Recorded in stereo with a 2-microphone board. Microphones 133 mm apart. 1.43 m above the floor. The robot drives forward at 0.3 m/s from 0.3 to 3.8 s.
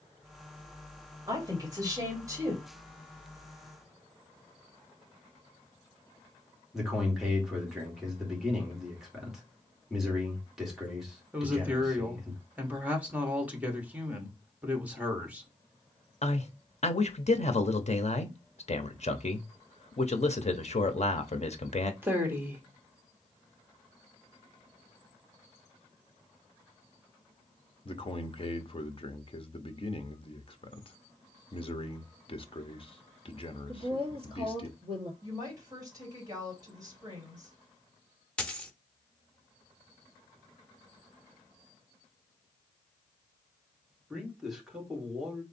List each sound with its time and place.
1.3 s a woman speaking: 25° right (ahead or behind), 2.0 m
6.7 s a man speaking: 5° right (ahead or behind), 1.7 m
11.3 s a woman speaking: 10° right (ahead or behind), 1.2 m
16.2 s a man speaking: 55° left (ahead or behind), 0.8 m
22.0 s a woman speaking: 15° right (ahead or behind), 1.4 m
27.9 s a man speaking: 40° left (ahead or behind), 0.8 m
33.7 s a woman speaking: 45° right (ahead or behind), 2.5 m
35.2 s a woman speaking: 25° right (ahead or behind), 2.5 m
38.4 s a dropped coin: 5° left (ahead or behind), 0.9 m
44.1 s a man speaking: 5° right (ahead or behind), 1.9 m